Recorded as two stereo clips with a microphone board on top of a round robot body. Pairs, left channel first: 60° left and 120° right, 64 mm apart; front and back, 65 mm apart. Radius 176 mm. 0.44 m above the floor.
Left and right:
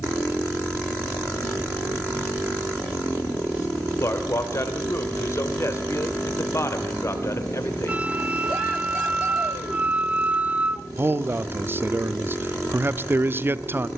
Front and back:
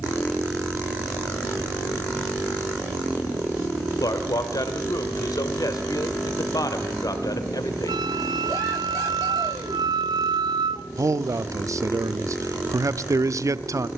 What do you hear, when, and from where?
4.0 s a man speaking: 15° left, 2.5 m
7.9 s a flute: 170° left, 0.7 m
11.0 s a man speaking: 165° right, 1.3 m